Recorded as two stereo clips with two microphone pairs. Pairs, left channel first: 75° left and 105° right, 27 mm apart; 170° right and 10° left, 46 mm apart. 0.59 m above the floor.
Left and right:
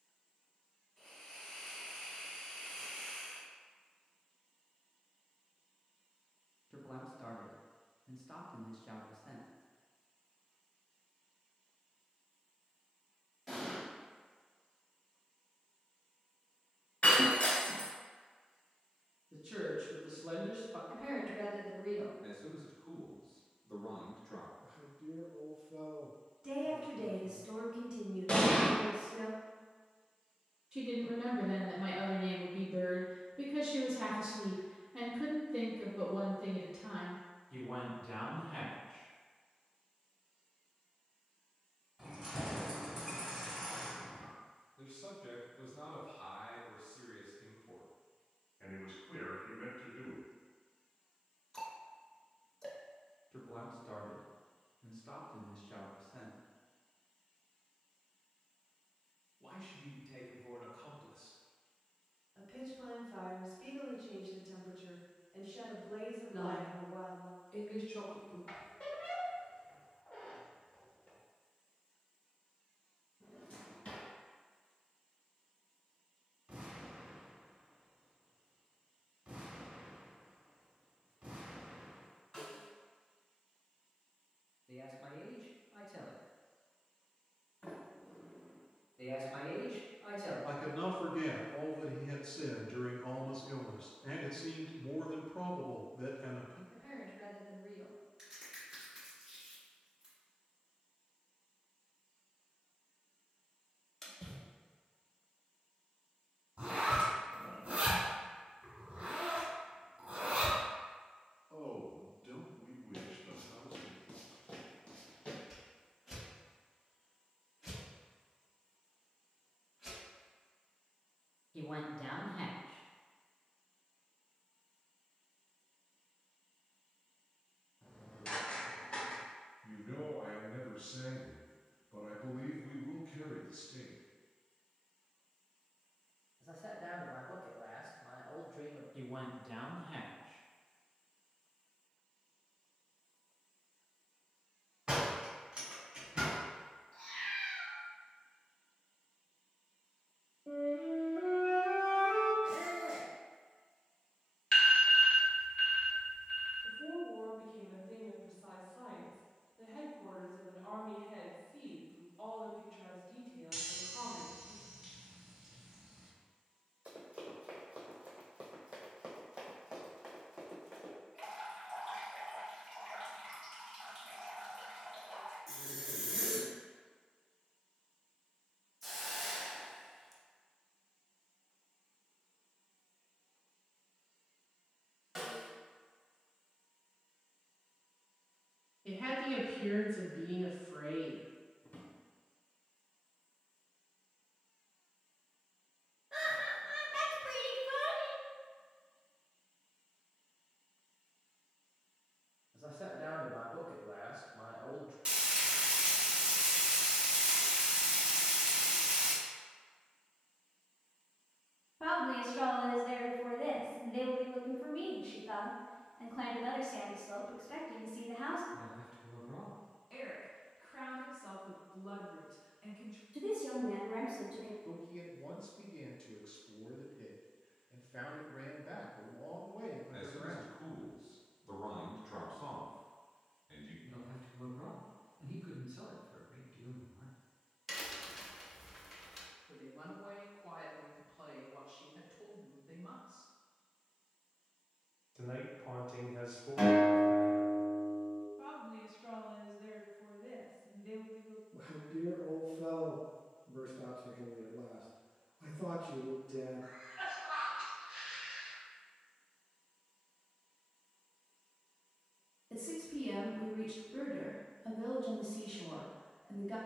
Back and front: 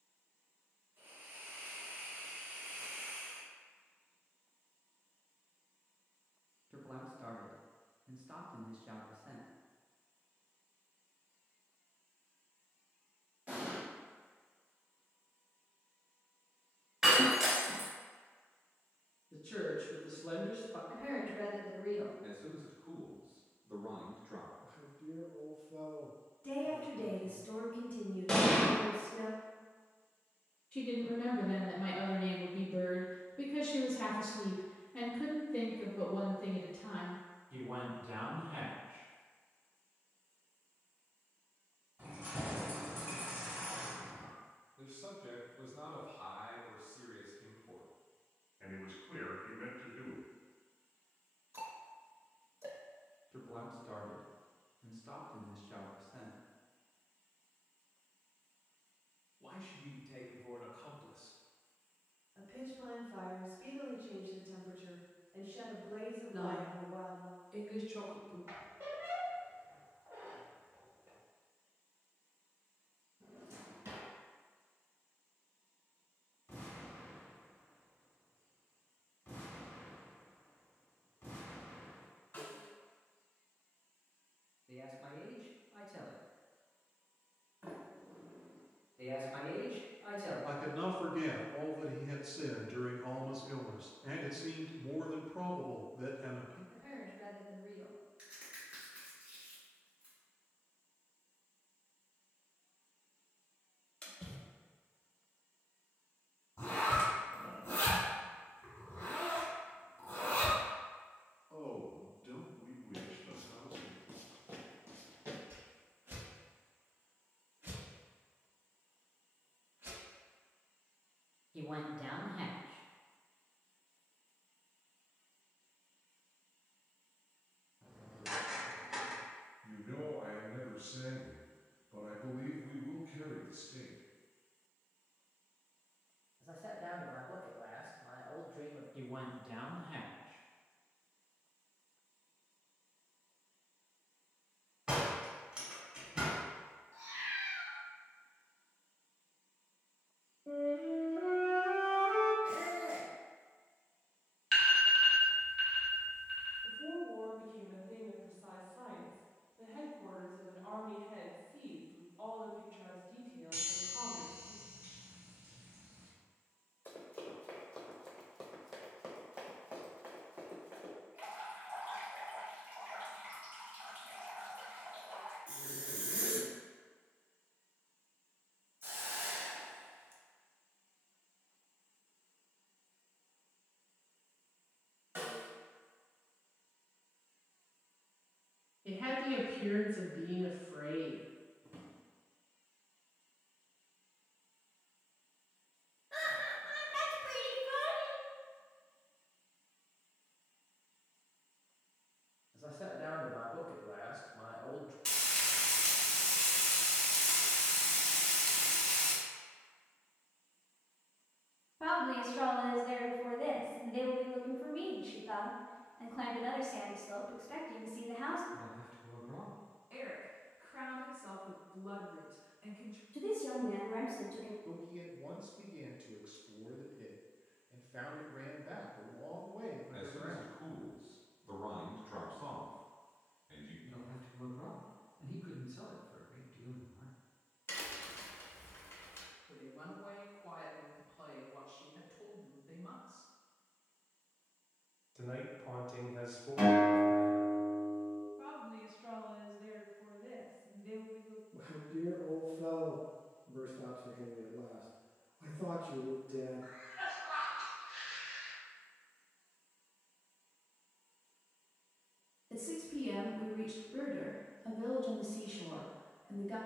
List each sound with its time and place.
1.0 s a hiss: 10° right, 1.3 m
6.7 s a man speaking: 10° left, 0.6 m
13.5 s an explosion: 15° right, 1.6 m
17.0 s breaking glass: 100° left, 0.8 m
19.3 s a woman speaking: 120° right, 0.9 m
20.9 s a woman speaking: 35° right, 1.3 m
22.2 s a man speaking: 5° left, 0.8 m
24.6 s a man speaking: 60° right, 0.5 m
26.4 s a woman speaking: 150° right, 1.0 m
28.3 s an explosion: 120° left, 0.7 m
30.7 s a woman speaking: 145° right, 0.8 m
37.5 s a man speaking: 25° left, 1.6 m
42.0 s keys jangling: 25° right, 1.7 m
44.8 s a man speaking: 50° left, 1.2 m
48.6 s a man speaking: 30° left, 1.8 m
51.5 s ticking: 5° right, 0.6 m
53.3 s a man speaking: 90° left, 0.7 m
59.4 s a man speaking: 130° left, 0.9 m
62.4 s a woman speaking: 20° right, 1.6 m
66.3 s a woman speaking: 85° left, 0.8 m
68.5 s a squeak: 30° left, 1.0 m
73.2 s a drawer: 30° left, 1.6 m
76.5 s an explosion: 150° right, 1.1 m
82.3 s a snare drum: 155° left, 1.1 m
84.7 s a man speaking: 45° right, 0.7 m
87.6 s a sliding door: 30° left, 1.2 m
89.0 s a man speaking: 25° left, 1.6 m
90.4 s a man speaking: 70° left, 0.6 m
96.7 s a woman speaking: 25° left, 1.6 m
98.2 s a crack: 45° right, 1.6 m
104.0 s a splash: 140° left, 0.8 m
106.6 s a zipper: 150° right, 1.1 m
111.5 s a man speaking: straight behind, 0.9 m
112.9 s footsteps: 110° left, 0.7 m; by 115.4 s 25° left, 1.5 m
115.5 s a whoosh: 20° right, 1.0 m
121.5 s a man speaking: 50° left, 0.7 m
127.8 s dishes clattering: 90° left, 0.5 m
129.6 s a man speaking: 15° left, 1.6 m
136.4 s a man speaking: 5° right, 1.8 m
138.9 s a man speaking: 25° right, 0.6 m
144.9 s a door slam: 55° right, 1.0 m
146.9 s a cat meowing: 20° left, 1.5 m
150.5 s a flute: 165° right, 1.0 m
152.4 s a squeak: 50° right, 0.6 m
154.5 s an alarm: 120° left, 1.1 m
156.6 s a woman speaking: 35° right, 1.4 m
163.5 s a chime: 30° right, 0.7 m
166.8 s running footsteps: 140° right, 1.1 m; by 170.9 s 30° right, 1.7 m
171.1 s dripping: 25° right, 1.8 m
175.5 s a zipper: 35° right, 1.0 m
178.8 s a hiss: 20° right, 0.5 m
185.2 s a snare drum: 25° right, 0.7 m
188.8 s a woman speaking: 10° left, 1.1 m
191.6 s a drawer: 60° left, 0.6 m
196.1 s laughter: 85° right, 0.8 m
202.5 s a man speaking: 105° right, 0.6 m
205.1 s frying: 105° right, 0.8 m
211.8 s a woman speaking: 125° left, 1.2 m
218.5 s a man speaking: 60° right, 1.1 m
219.9 s a woman speaking: 5° left, 1.0 m
223.1 s a woman speaking: 140° right, 0.8 m
224.7 s a man speaking: 50° left, 0.6 m
229.9 s a man speaking: 25° right, 1.9 m
233.8 s a man speaking: 155° right, 1.1 m
237.7 s a crack: 165° left, 0.6 m
239.5 s a woman speaking: 115° right, 1.4 m
245.2 s a man speaking: 65° right, 0.9 m
246.6 s a guitar: 40° right, 1.4 m
248.4 s a woman speaking: 40° right, 0.6 m
251.5 s a man speaking: 15° right, 0.9 m
256.6 s a cough: 55° right, 1.2 m
262.5 s a woman speaking: 135° left, 0.8 m